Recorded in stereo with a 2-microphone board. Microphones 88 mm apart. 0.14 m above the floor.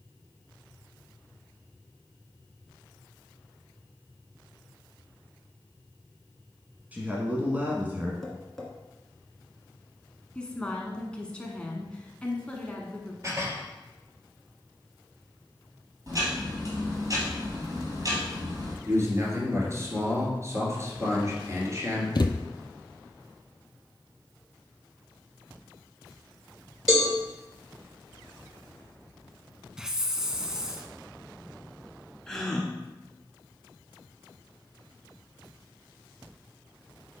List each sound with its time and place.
6.9 s a man speaking: 20° right (ahead or behind), 1.2 m
8.2 s tapping: centre (ahead or behind), 1.5 m
10.3 s a woman speaking: 10° left (ahead or behind), 1.1 m
13.2 s dishes clattering: 35° right (ahead or behind), 2 m
16.1 s ticking: 45° right (ahead or behind), 2.5 m
18.9 s a man speaking: 35° right (ahead or behind), 2 m
22.1 s a thud: 60° left (ahead or behind), 0.5 m
26.9 s a cowbell: 5° right (ahead or behind), 1.8 m
29.8 s a hiss: 5° right (ahead or behind), 0.5 m
32.3 s a gasp: 5° left (ahead or behind), 1.0 m